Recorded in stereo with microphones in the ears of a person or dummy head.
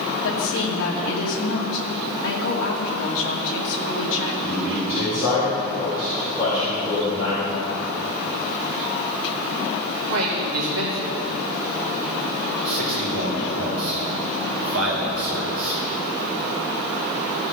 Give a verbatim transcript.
But seeing that it is not, they go after those objects for which I am created. Inside, question for the night. Wait, is Vincent? sixty-one points. Violence service.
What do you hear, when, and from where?
0.2 s a woman speaking: 80° left, 2.0 m
4.4 s a man speaking: 15° right (ahead or behind), 3.5 m
10.1 s a man speaking: 85° right, 2.5 m
12.7 s a man speaking: 80° right, 3 m